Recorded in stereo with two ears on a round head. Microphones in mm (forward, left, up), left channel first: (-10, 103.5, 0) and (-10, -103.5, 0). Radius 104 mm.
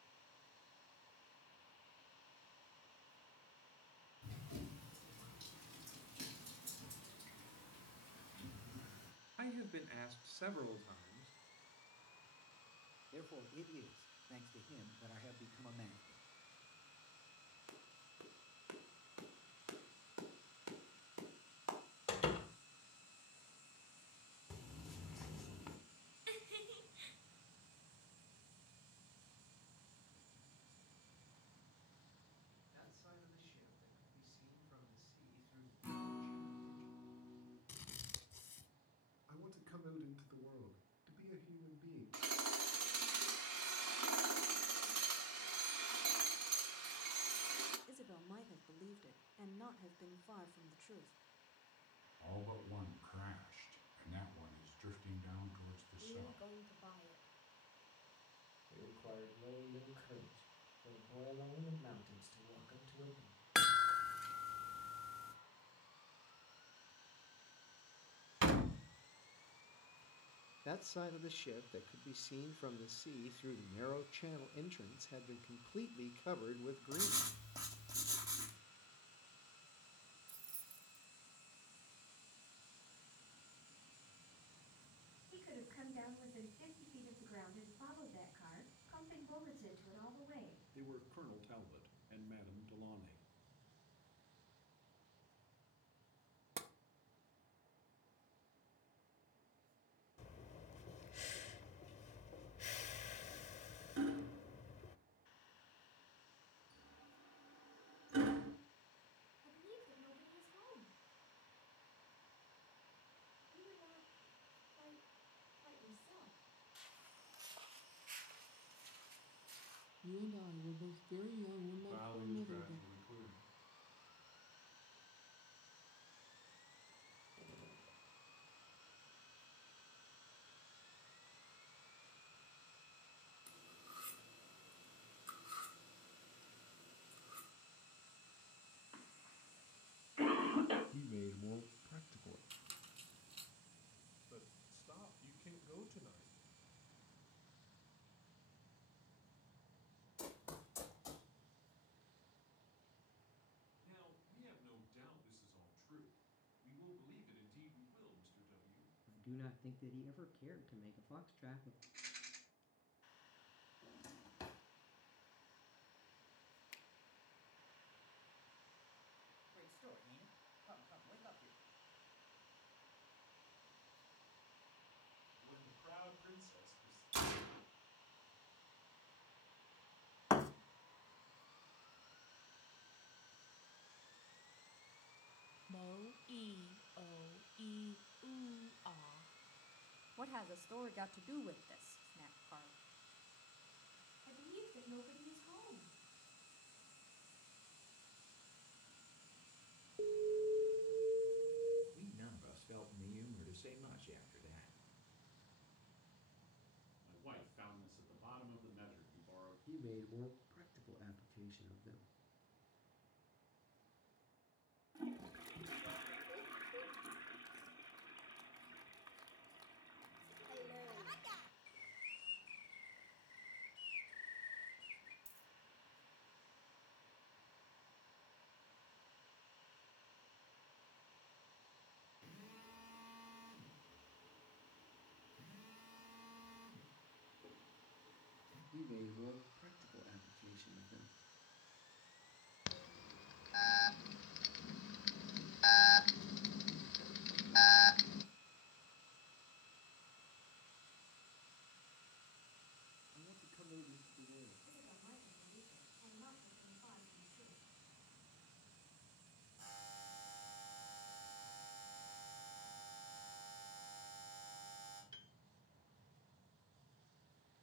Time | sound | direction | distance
4.2 | running footsteps | 85° right | 6 m
9.4 | a man speaking | 45° right (ahead or behind) | 1.0 m
13.1 | a man speaking | 5° right (ahead or behind) | 1.5 m
17.7 | a clap | 75° right (ahead or behind) | 1.9 m
22.1 | a door slam | 25° left (ahead or behind) | 1.6 m
24.5 | a bird | centre (ahead or behind) | 2 m
26.3 | a giggle | 45° right (ahead or behind) | 1.1 m
32.7 | a man speaking | 70° right (ahead or behind) | 5.5 m
35.8 | a guitar | 10° right (ahead or behind) | 1.5 m
37.7 | scissors | 10° left (ahead or behind) | 0.8 m
39.3 | a man speaking | 70° right (ahead or behind) | 3 m
42.1 | hammering | 70° right (ahead or behind) | 1.2 m
47.9 | a woman speaking | centre (ahead or behind) | 1.2 m
52.2 | a man speaking | 75° right (ahead or behind) | 2.5 m
56.0 | a woman speaking | 15° left (ahead or behind) | 1.6 m
58.7 | a man speaking | 5° left (ahead or behind) | 3.5 m
63.5 | a chime | centre (ahead or behind) | 1.3 m
68.4 | a door slam | 55° right (ahead or behind) | 1.5 m
70.7 | a man speaking | 25° left (ahead or behind) | 0.6 m
76.9 | writing | 15° right (ahead or behind) | 1.6 m
80.3 | keys jangling | 55° right (ahead or behind) | 1.1 m
85.3 | a woman speaking | 80° right | 6 m
90.7 | a man speaking | 40° right (ahead or behind) | 1.4 m
96.6 | tapping | 30° right (ahead or behind) | 0.8 m
100.2 | breathing | 30° left (ahead or behind) | 0.6 m
104.0 | hammering | 60° right (ahead or behind) | 0.6 m
109.4 | a woman speaking | 50° right (ahead or behind) | 5.5 m
113.5 | a woman speaking | 15° right (ahead or behind) | 4.5 m
116.8 | footsteps | centre (ahead or behind) | 1.2 m
120.0 | a woman speaking | 20° right (ahead or behind) | 0.8 m
121.8 | a man speaking | 30° right (ahead or behind) | 2.5 m
127.4 | a gunshot | 25° right (ahead or behind) | 1.6 m
133.5 | cutlery clinking | 20° right (ahead or behind) | 2.0 m
138.9 | a cough | 25° right (ahead or behind) | 4.5 m
140.9 | a man speaking | 40° left (ahead or behind) | 0.7 m
142.5 | a squeak | 25° right (ahead or behind) | 1.1 m
144.3 | a man speaking | 10° right (ahead or behind) | 1.1 m
150.2 | running footsteps | 5° left (ahead or behind) | 2.0 m
153.8 | a man speaking | 75° right (ahead or behind) | 4.5 m
159.1 | a man speaking | 5° left (ahead or behind) | 1.1 m
161.8 | a rattle | 45° right (ahead or behind) | 2 m
163.8 | a drawer | 15° left (ahead or behind) | 0.7 m
166.7 | a finger snap | 40° left (ahead or behind) | 1.1 m
169.6 | a man speaking | 25° right (ahead or behind) | 2 m
175.4 | a man speaking | 80° right | 5 m
177.1 | a gunshot | 70° right (ahead or behind) | 1.2 m
180.3 | a thud | 15° left (ahead or behind) | 0.8 m
185.7 | a woman speaking | 30° left (ahead or behind) | 0.7 m
190.2 | a woman speaking | 10° right (ahead or behind) | 0.9 m
194.3 | a woman speaking | 80° right | 5 m
200.0 | an alarm | 30° right (ahead or behind) | 1.0 m
201.9 | a man speaking | 35° right (ahead or behind) | 1.4 m
207.1 | a man speaking | 40° right (ahead or behind) | 2.5 m
209.7 | a man speaking | 10° right (ahead or behind) | 2 m
214.9 | a toilet flushing | 15° right (ahead or behind) | 0.6 m
221.7 | a bird | 20° left (ahead or behind) | 1.4 m
225.2 | a dropped coin | 25° right (ahead or behind) | 2.5 m
232.2 | a phone buzzing | 5° right (ahead or behind) | 3 m
238.7 | a man speaking | 45° right (ahead or behind) | 1.7 m
242.7 | an alarm | 55° left (ahead or behind) | 0.5 m
253.1 | a man speaking | 35° right (ahead or behind) | 1.5 m
254.7 | a woman speaking | 80° right | 6.5 m
259.6 | a buzzer | 75° right (ahead or behind) | 3 m
265.1 | a piano | 20° right (ahead or behind) | 0.9 m